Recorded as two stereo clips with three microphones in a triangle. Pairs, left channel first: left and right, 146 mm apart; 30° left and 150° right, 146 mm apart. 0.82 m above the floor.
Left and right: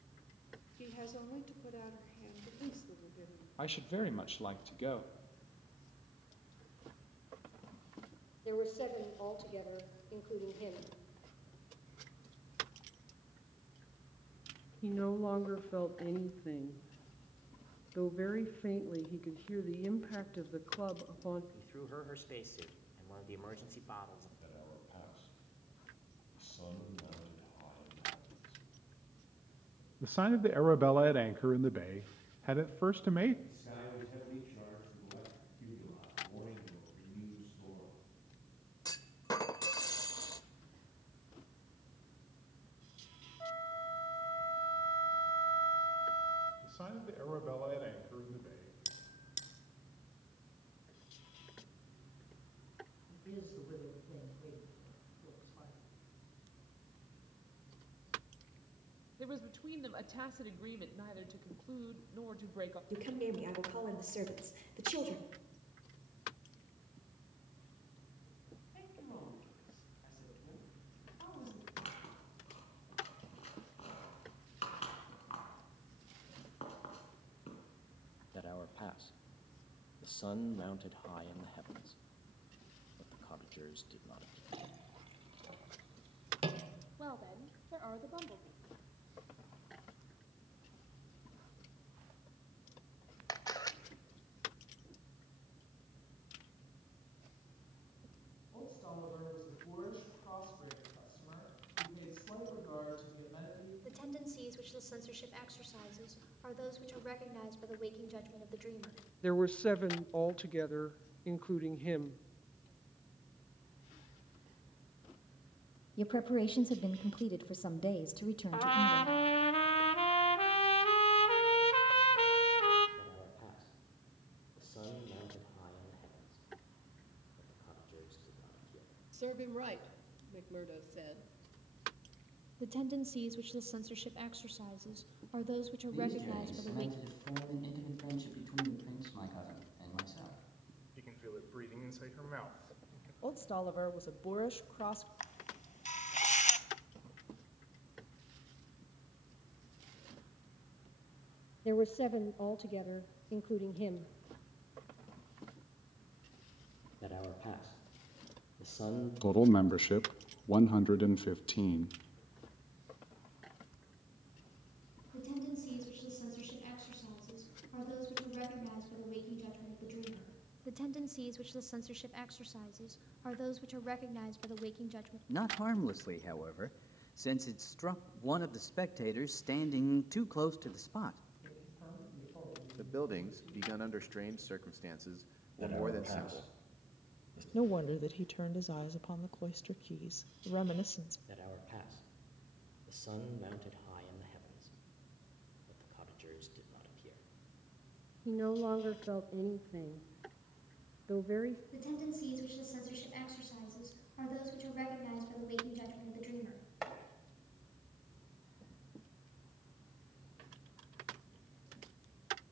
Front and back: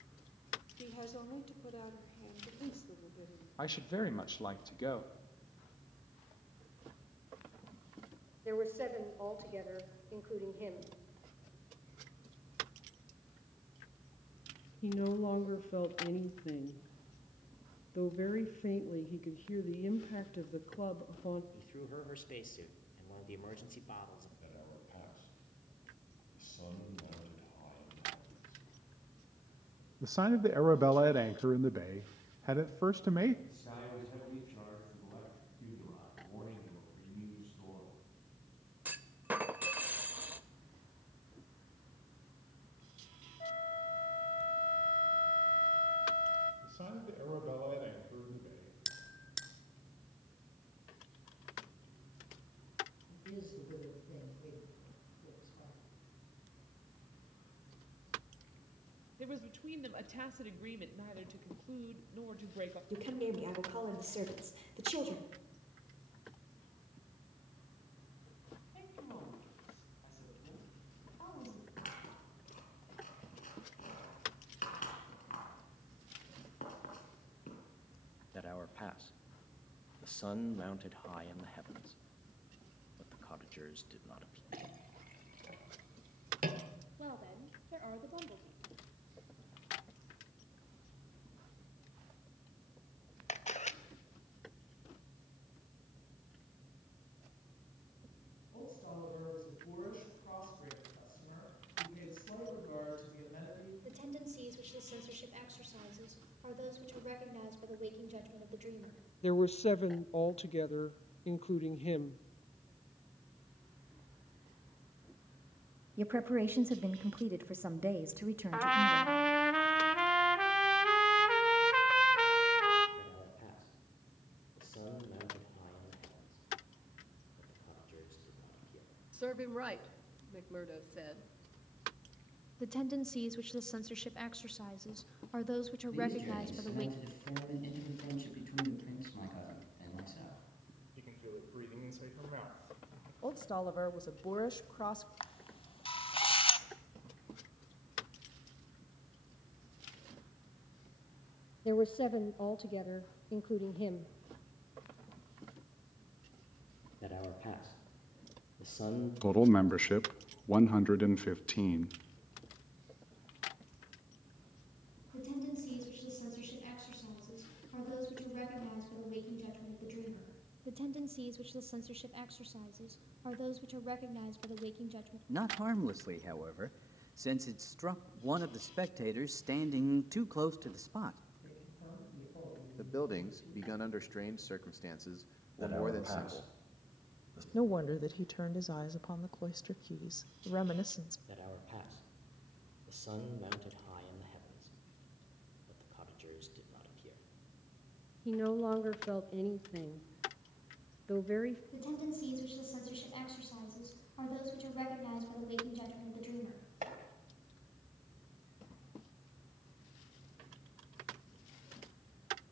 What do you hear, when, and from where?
0.8 s a woman speaking: 75° left, 2.5 m
3.6 s a man speaking: 75° left, 1.3 m
8.4 s a woman speaking: 135° left, 3 m
14.8 s a woman speaking: 10° left, 0.9 m
21.5 s a man speaking: 15° left, 2 m
24.4 s a man speaking: 50° left, 5.5 m
30.0 s a man speaking: 145° right, 0.6 m
33.4 s a man speaking: 90° left, 6.5 m
38.9 s a clunk: 140° left, 0.6 m
43.4 s a flute: 25° left, 2 m
46.6 s a man speaking: 175° right, 3.5 m
48.9 s a bell: 115° left, 1.7 m
53.1 s a man speaking: 15° left, 7 m
59.2 s a woman speaking: 145° right, 1.4 m
62.9 s a woman speaking: 110° right, 2.5 m
68.7 s a woman speaking: 70° left, 6 m
71.8 s scissors: 50° left, 3.5 m
78.3 s a man speaking: 105° left, 1.0 m
84.5 s a clink: 140° right, 1.7 m
87.0 s a woman speaking: 150° right, 1.9 m
93.3 s a camera shutter: 35° left, 0.7 m
98.5 s a woman speaking: 35° left, 8 m
103.8 s a woman speaking: straight behind, 4 m
109.2 s a woman speaking: 10° left, 0.5 m
116.0 s a woman speaking: 140° left, 1.3 m
118.5 s a trumpet: 125° left, 1.1 m
123.0 s a man speaking: 40° left, 2.5 m
129.1 s a woman speaking: 70° right, 1.7 m
132.6 s a woman speaking: 55° right, 1.2 m
135.9 s a man speaking: 30° left, 5.5 m
141.0 s a man speaking: 175° left, 3.5 m
143.2 s a woman speaking: 75° left, 1.0 m
145.2 s a camera shutter: 75° left, 0.6 m
151.7 s a woman speaking: 65° left, 0.6 m
157.0 s a man speaking: 55° left, 1.7 m
159.2 s a man speaking: 105° left, 0.5 m
165.1 s a woman speaking: 60° left, 7.5 m
170.7 s a woman speaking: 175° right, 1.1 m
175.3 s a man speaking: 150° left, 0.6 m
181.4 s a man speaking: 10° left, 7 m
182.8 s a man speaking: 30° right, 0.9 m
185.6 s a man speaking: 85° right, 5 m
187.5 s a woman speaking: 75° left, 0.5 m
191.3 s a man speaking: 115° right, 2.5 m
198.2 s a woman speaking: 60° right, 0.7 m
201.7 s a woman speaking: 80° left, 7 m
206.8 s chopping: straight behind, 3.5 m